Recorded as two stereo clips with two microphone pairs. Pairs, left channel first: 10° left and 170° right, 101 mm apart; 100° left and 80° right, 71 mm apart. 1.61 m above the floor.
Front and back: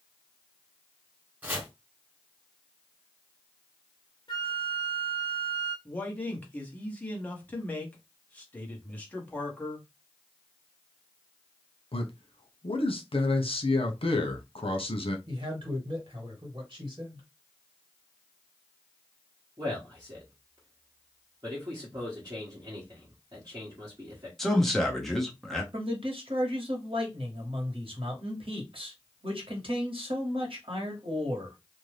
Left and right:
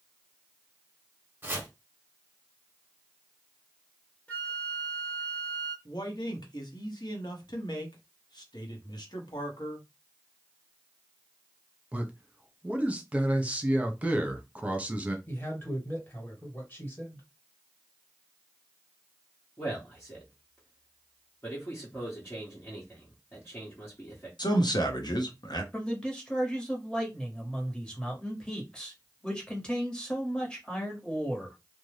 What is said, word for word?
White ink is easy enough to make, stated Mister Parker. But what is that I see out there? Crosses and... He had to admit, however, what she said. Well, I said, but if we suppose a change in anything, that change must be effective. Some savages... Eh? From the discharges of lightning among these mountain peaks, which contain so much iron ore,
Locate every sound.
1.4 s chopping: 115° right, 1.5 m
4.3 s a flute: 30° left, 0.9 m
5.8 s a man speaking: 85° left, 1.0 m
11.9 s a man speaking: 10° right, 0.7 m
15.3 s a man speaking: 160° left, 1.4 m
19.6 s a man speaking: 150° left, 1.1 m
24.4 s a man speaking: 100° left, 0.8 m
25.7 s a man speaking: 175° left, 1.1 m